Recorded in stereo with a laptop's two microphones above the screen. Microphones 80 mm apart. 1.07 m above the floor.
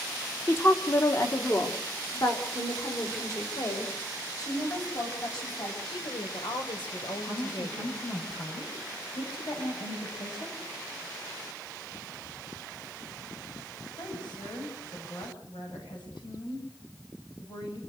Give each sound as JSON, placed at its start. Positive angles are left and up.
{"t": 0.5, "sound": "a woman speaking", "side_deg": 30, "distance_m": 1.7}
{"t": 5.9, "sound": "a woman speaking", "side_deg": 85, "distance_m": 4.0}
{"t": 7.2, "sound": "a woman speaking", "side_deg": 70, "distance_m": 7.0}
{"t": 14.0, "sound": "a woman speaking", "side_deg": 75, "distance_m": 8.5}